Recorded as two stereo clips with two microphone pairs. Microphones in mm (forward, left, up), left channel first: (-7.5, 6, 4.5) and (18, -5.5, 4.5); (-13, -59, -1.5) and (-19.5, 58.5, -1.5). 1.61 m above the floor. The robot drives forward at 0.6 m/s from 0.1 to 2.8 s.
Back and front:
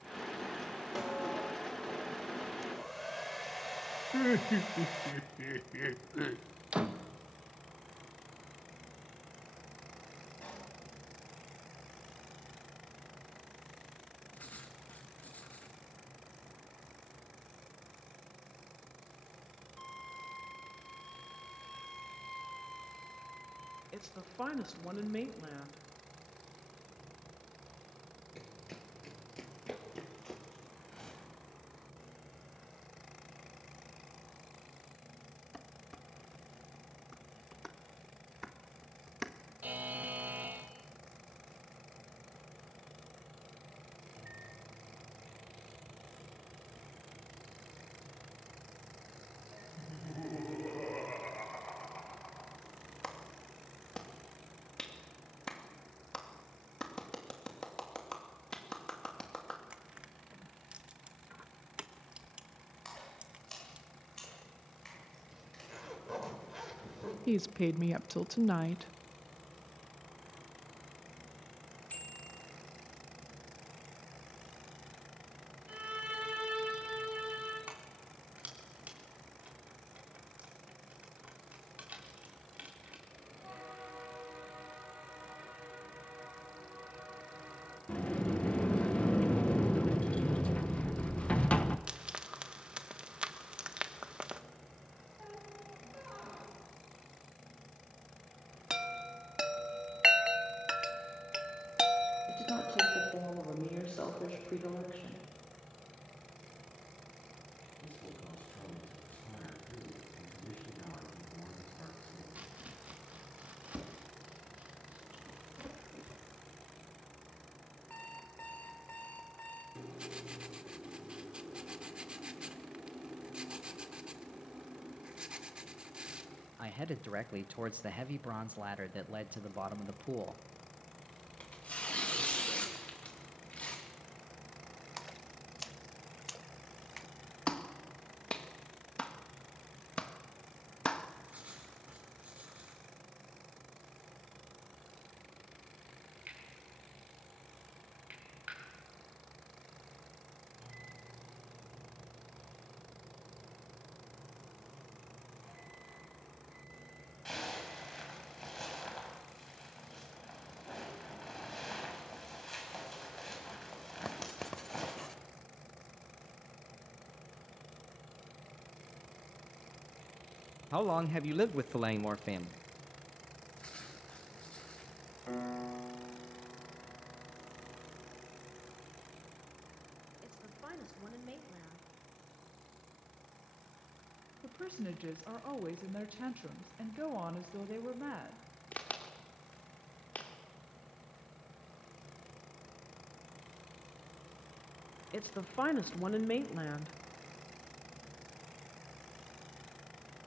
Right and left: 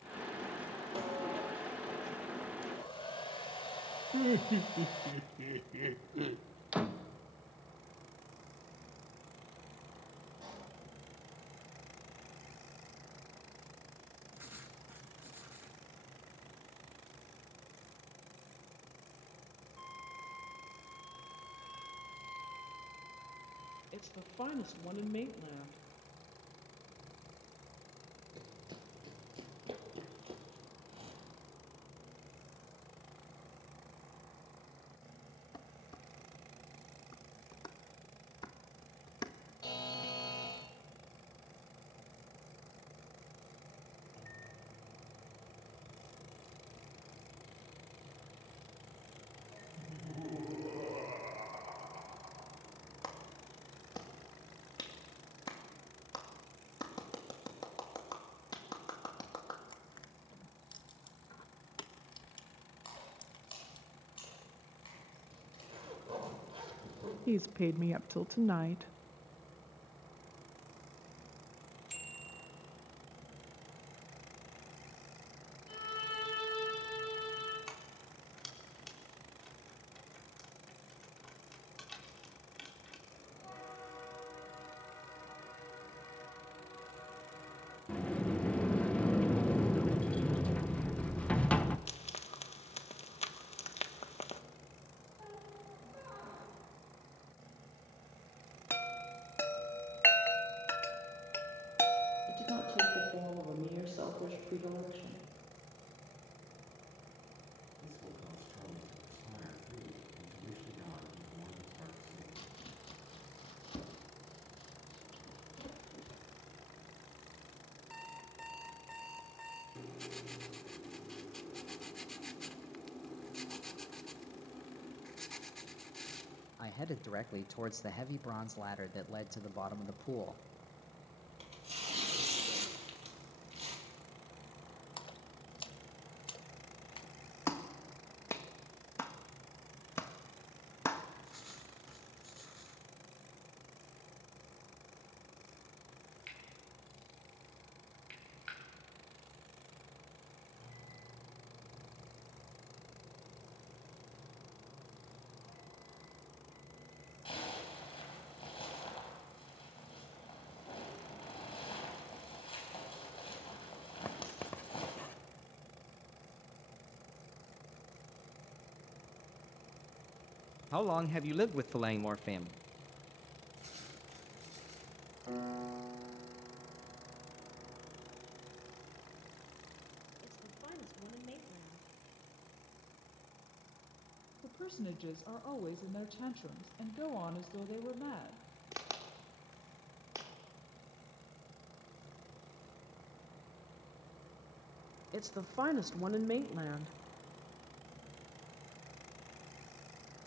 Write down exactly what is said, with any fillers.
It's the finest one in Maitland. He's paid me up till tonight. It did not take the form of a mere selfish predilection. This will cause Charlie to perspire freely and to wish to God he'd worn his dark sleeve. I headed directly towards the heavy bronze ladder that led to the bottom of the pool. How long have you lived with the Langmore family? It's the finest one in Maitland. The personages are always in their tantrums and go on as though they were mad. It's the finest one in Maitland.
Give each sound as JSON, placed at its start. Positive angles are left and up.
{"t": 0.9, "sound": "a snare drum", "azimuth_deg": 55, "distance_m": 6.0}
{"t": 2.6, "sound": "a hair dryer", "azimuth_deg": -115, "distance_m": 2.0}
{"t": 4.1, "sound": "laughter", "azimuth_deg": 115, "distance_m": 0.6}
{"t": 6.7, "sound": "a door slam", "azimuth_deg": 20, "distance_m": 1.3}
{"t": 10.4, "sound": "a pop", "azimuth_deg": 145, "distance_m": 6.0}
{"t": 14.3, "sound": "writing", "azimuth_deg": 165, "distance_m": 2.5}
{"t": 19.8, "sound": "a flute", "azimuth_deg": 155, "distance_m": 0.9}
{"t": 23.9, "sound": "a woman speaking", "azimuth_deg": -95, "distance_m": 2.0}
{"t": 28.4, "sound": "running footsteps", "azimuth_deg": 80, "distance_m": 1.9}
{"t": 30.8, "sound": "a whoosh", "azimuth_deg": 90, "distance_m": 2.5}
{"t": 35.5, "sound": "dishes clattering", "azimuth_deg": -125, "distance_m": 1.2}
{"t": 39.6, "sound": "a buzzer", "azimuth_deg": -30, "distance_m": 1.4}
{"t": 44.0, "sound": "a microwave", "azimuth_deg": -15, "distance_m": 3.5}
{"t": 49.8, "sound": "laughter", "azimuth_deg": 130, "distance_m": 9.0}
{"t": 53.0, "sound": "a clap", "azimuth_deg": -140, "distance_m": 3.0}
{"t": 59.7, "sound": "crushing", "azimuth_deg": -55, "distance_m": 1.1}
{"t": 62.9, "sound": "a splash", "azimuth_deg": -130, "distance_m": 9.0}
{"t": 65.3, "sound": "a zipper", "azimuth_deg": 55, "distance_m": 5.0}
{"t": 67.3, "sound": "a woman speaking", "azimuth_deg": 65, "distance_m": 0.5}
{"t": 71.9, "sound": "a bicycle bell", "azimuth_deg": 180, "distance_m": 3.0}
{"t": 75.7, "sound": "a violin", "azimuth_deg": -40, "distance_m": 8.0}
{"t": 77.7, "sound": "keys jangling", "azimuth_deg": 0, "distance_m": 3.5}
{"t": 83.1, "sound": "a bell", "azimuth_deg": -20, "distance_m": 5.0}
{"t": 87.9, "sound": "a sliding door", "azimuth_deg": -165, "distance_m": 1.1}
{"t": 91.9, "sound": "frying", "azimuth_deg": -75, "distance_m": 1.3}
{"t": 95.2, "sound": "a squeak", "azimuth_deg": 30, "distance_m": 6.0}
{"t": 98.7, "sound": "a chime", "azimuth_deg": -40, "distance_m": 1.1}
{"t": 102.3, "sound": "a woman speaking", "azimuth_deg": 130, "distance_m": 3.5}
{"t": 107.8, "sound": "a man speaking", "azimuth_deg": 165, "distance_m": 9.5}
{"t": 112.3, "sound": "chopping", "azimuth_deg": -50, "distance_m": 2.5}
{"t": 117.9, "sound": "an alarm clock", "azimuth_deg": 175, "distance_m": 3.0}
{"t": 119.8, "sound": "writing", "azimuth_deg": 0, "distance_m": 1.4}
{"t": 126.6, "sound": "a man speaking", "azimuth_deg": -30, "distance_m": 0.9}
{"t": 131.2, "sound": "tearing paper", "azimuth_deg": 120, "distance_m": 3.5}
{"t": 135.0, "sound": "a splash", "azimuth_deg": -115, "distance_m": 0.8}
{"t": 137.5, "sound": "a clap", "azimuth_deg": -155, "distance_m": 1.6}
{"t": 141.2, "sound": "writing", "azimuth_deg": 5, "distance_m": 6.0}
{"t": 146.3, "sound": "cutlery clinking", "azimuth_deg": -5, "distance_m": 5.0}
{"t": 150.5, "sound": "a microwave", "azimuth_deg": -75, "distance_m": 10.0}
{"t": 157.2, "sound": "a zipper", "azimuth_deg": -125, "distance_m": 5.5}
{"t": 164.1, "sound": "writing", "azimuth_deg": -145, "distance_m": 1.5}
{"t": 170.7, "sound": "a man speaking", "azimuth_deg": 5, "distance_m": 0.5}
{"t": 173.6, "sound": "writing", "azimuth_deg": 110, "distance_m": 7.0}
{"t": 175.3, "sound": "a piano", "azimuth_deg": 140, "distance_m": 6.0}
{"t": 180.2, "sound": "a woman speaking", "azimuth_deg": -75, "distance_m": 1.9}
{"t": 184.4, "sound": "a woman speaking", "azimuth_deg": -45, "distance_m": 1.1}
{"t": 188.7, "sound": "a crack", "azimuth_deg": 150, "distance_m": 2.5}
{"t": 195.1, "sound": "a woman speaking", "azimuth_deg": 150, "distance_m": 0.9}